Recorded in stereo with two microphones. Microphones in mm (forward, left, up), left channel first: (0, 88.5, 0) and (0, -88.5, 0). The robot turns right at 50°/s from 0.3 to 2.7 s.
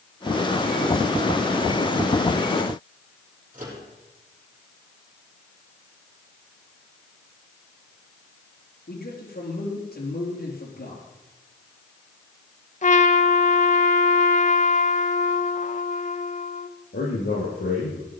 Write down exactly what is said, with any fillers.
We drifted from mood to mood and forgot. Are you not afraid?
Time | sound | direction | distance
3.5 | a microwave | 45° right (ahead or behind) | 5 m
8.9 | a man speaking | 60° left (ahead or behind) | 4.5 m
12.8 | a trumpet | 45° left (ahead or behind) | 0.7 m
16.9 | a man speaking | 80° left | 7 m